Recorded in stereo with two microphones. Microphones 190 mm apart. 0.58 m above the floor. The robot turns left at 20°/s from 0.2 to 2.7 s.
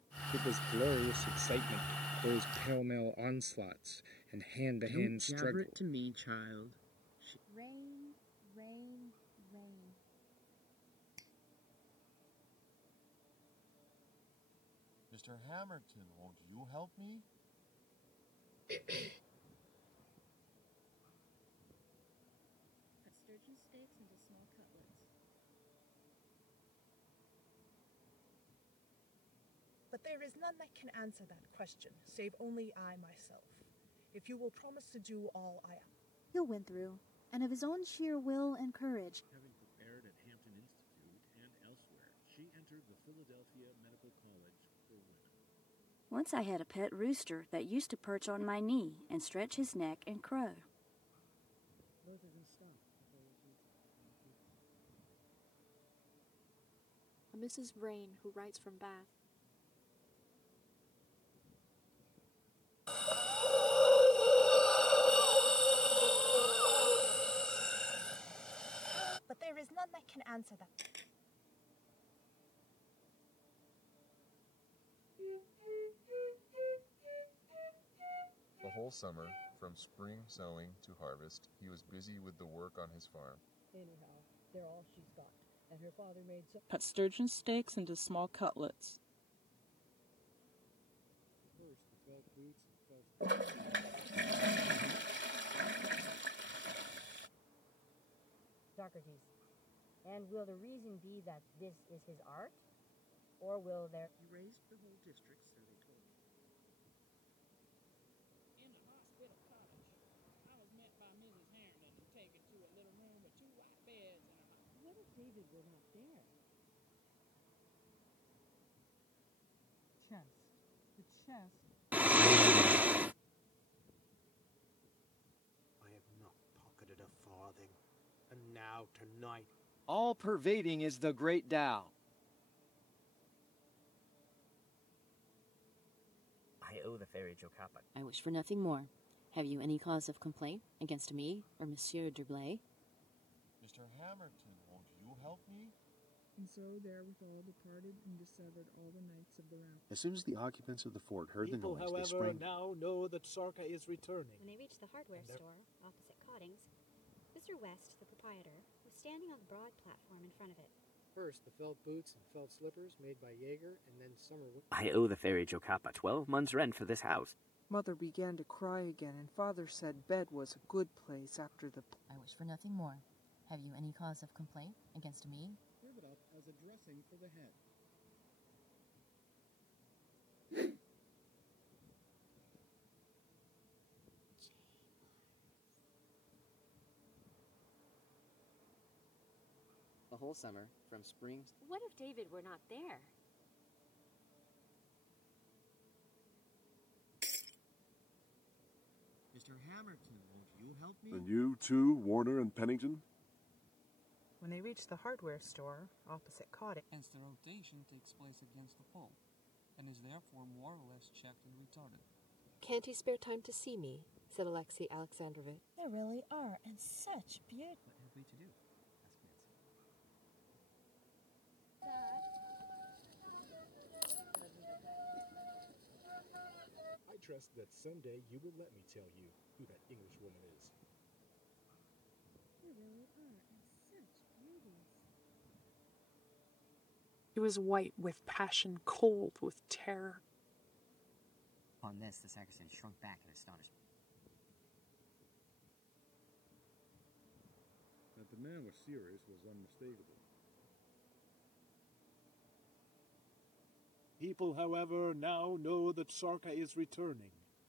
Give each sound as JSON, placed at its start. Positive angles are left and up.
{"t": 0.3, "sound": "a man speaking", "azimuth_deg": -15}
{"t": 4.9, "sound": "a woman speaking", "side_deg": -70}
{"t": 7.5, "sound": "a woman speaking", "side_deg": -20}
{"t": 11.2, "sound": "a finger snap", "side_deg": -20}
{"t": 15.1, "sound": "a man speaking", "side_deg": -25}
{"t": 18.7, "sound": "a cough", "side_deg": -60}
{"t": 23.0, "sound": "a woman speaking", "side_deg": -80}
{"t": 29.9, "sound": "a woman speaking", "side_deg": -65}
{"t": 36.3, "sound": "a woman speaking", "side_deg": 15}
{"t": 39.3, "sound": "a man speaking", "side_deg": -50}
{"t": 46.1, "sound": "a woman speaking", "side_deg": -5}
{"t": 52.0, "sound": "a man speaking", "side_deg": -40}
{"t": 57.3, "sound": "a woman speaking", "side_deg": 0}
{"t": 62.9, "sound": "a hiss", "side_deg": 5}
{"t": 69.3, "sound": "a woman speaking", "side_deg": 0}
{"t": 70.8, "sound": "a camera shutter", "side_deg": -70}
{"t": 75.2, "sound": "a flute", "side_deg": -30}
{"t": 78.6, "sound": "a man speaking", "side_deg": 20}
{"t": 83.7, "sound": "a woman speaking", "side_deg": -45}
{"t": 86.7, "sound": "a woman speaking", "side_deg": -30}
{"t": 91.6, "sound": "a man speaking", "side_deg": -60}
{"t": 93.2, "sound": "a toilet flushing", "side_deg": -70}
{"t": 98.8, "sound": "a man speaking", "side_deg": 15}
{"t": 104.2, "sound": "a woman speaking", "side_deg": -70}
{"t": 108.6, "sound": "a woman speaking", "side_deg": -55}
{"t": 114.7, "sound": "a woman speaking", "side_deg": -35}
{"t": 120.0, "sound": "a woman speaking", "side_deg": 15}
{"t": 121.9, "sound": "snoring", "side_deg": -10}
{"t": 125.8, "sound": "a man speaking", "side_deg": 0}
{"t": 129.9, "sound": "a man speaking", "side_deg": 0}
{"t": 136.6, "sound": "a man speaking", "side_deg": -15}
{"t": 137.9, "sound": "a woman speaking", "side_deg": -30}
{"t": 143.6, "sound": "a man speaking", "side_deg": -35}
{"t": 146.4, "sound": "a woman speaking", "side_deg": -60}
{"t": 149.9, "sound": "a man speaking", "side_deg": -25}
{"t": 151.4, "sound": "a man speaking", "side_deg": 35}
{"t": 154.4, "sound": "a woman speaking", "side_deg": 40}
{"t": 161.2, "sound": "a man speaking", "side_deg": -55}
{"t": 164.7, "sound": "a man speaking", "side_deg": -10}
{"t": 167.7, "sound": "a woman speaking", "side_deg": 20}
{"t": 172.1, "sound": "a woman speaking", "side_deg": -20}
{"t": 175.8, "sound": "a man speaking", "side_deg": -45}
{"t": 180.5, "sound": "a whoosh", "side_deg": -75}
{"t": 184.4, "sound": "whispering", "side_deg": -35}
{"t": 190.1, "sound": "a man speaking", "side_deg": 35}
{"t": 191.6, "sound": "a woman speaking", "side_deg": 10}
{"t": 197.2, "sound": "breaking glass", "side_deg": -70}
{"t": 199.3, "sound": "a man speaking", "side_deg": -75}
{"t": 201.1, "sound": "a man speaking", "side_deg": 10}
{"t": 204.4, "sound": "a woman speaking", "side_deg": 15}
{"t": 206.9, "sound": "a man speaking", "side_deg": -30}
{"t": 212.6, "sound": "a woman speaking", "side_deg": -30}
{"t": 215.8, "sound": "a woman speaking", "side_deg": -35}
{"t": 217.9, "sound": "a man speaking", "side_deg": -70}
{"t": 221.8, "sound": "a dropped coin", "side_deg": -55}
{"t": 227.1, "sound": "a man speaking", "side_deg": -55}
{"t": 232.6, "sound": "a woman speaking", "side_deg": -55}
{"t": 237.4, "sound": "a woman speaking", "side_deg": 0}
{"t": 241.8, "sound": "a man speaking", "side_deg": -15}
{"t": 248.2, "sound": "a man speaking", "side_deg": -65}
{"t": 254.2, "sound": "a man speaking", "side_deg": -40}